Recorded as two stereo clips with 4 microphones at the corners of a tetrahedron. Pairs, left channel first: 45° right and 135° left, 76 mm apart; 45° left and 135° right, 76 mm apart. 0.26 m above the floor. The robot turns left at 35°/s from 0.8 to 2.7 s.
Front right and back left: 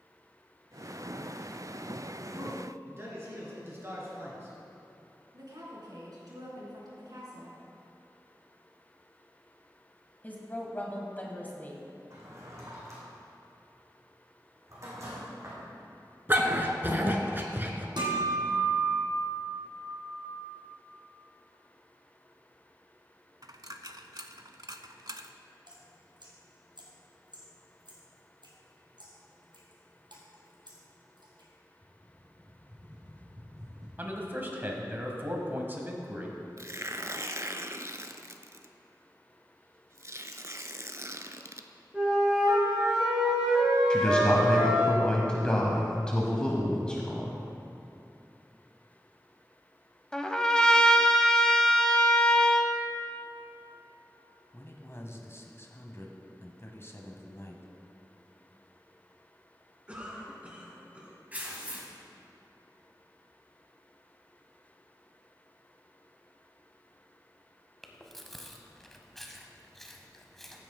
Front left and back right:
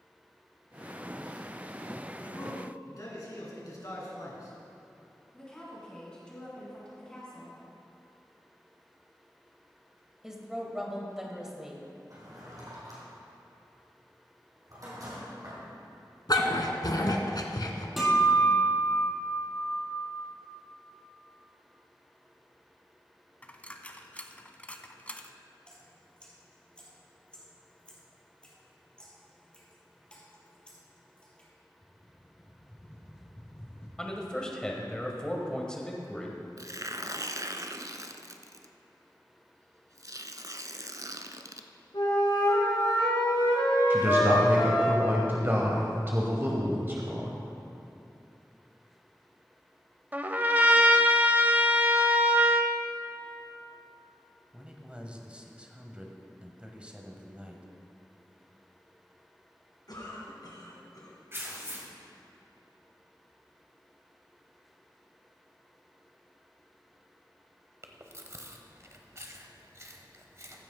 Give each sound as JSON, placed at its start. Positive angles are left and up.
{"t": 2.2, "sound": "a man speaking", "azimuth_deg": 100, "distance_m": 3.0}
{"t": 5.3, "sound": "a woman speaking", "azimuth_deg": 125, "distance_m": 3.5}
{"t": 10.2, "sound": "a woman speaking", "azimuth_deg": -60, "distance_m": 1.5}
{"t": 12.1, "sound": "a drawer", "azimuth_deg": -175, "distance_m": 3.5}
{"t": 16.3, "sound": "a dog barking", "azimuth_deg": 75, "distance_m": 0.9}
{"t": 18.0, "sound": "a guitar", "azimuth_deg": 135, "distance_m": 3.5}
{"t": 23.4, "sound": "a dropped coin", "azimuth_deg": 115, "distance_m": 0.6}
{"t": 25.7, "sound": "dripping", "azimuth_deg": 120, "distance_m": 2.5}
{"t": 31.8, "sound": "a rattle", "azimuth_deg": 100, "distance_m": 3.5}
{"t": 34.0, "sound": "a man speaking", "azimuth_deg": 115, "distance_m": 1.3}
{"t": 36.6, "sound": "tearing paper", "azimuth_deg": -175, "distance_m": 0.5}
{"t": 41.9, "sound": "a flute", "azimuth_deg": 55, "distance_m": 3.0}
{"t": 43.9, "sound": "a man speaking", "azimuth_deg": -110, "distance_m": 1.0}
{"t": 50.1, "sound": "a trumpet", "azimuth_deg": -105, "distance_m": 0.6}
{"t": 54.5, "sound": "a man speaking", "azimuth_deg": -65, "distance_m": 1.1}
{"t": 59.9, "sound": "a cough", "azimuth_deg": 65, "distance_m": 2.5}
{"t": 61.3, "sound": "tearing paper", "azimuth_deg": -170, "distance_m": 1.7}
{"t": 67.8, "sound": "chewing", "azimuth_deg": -130, "distance_m": 0.8}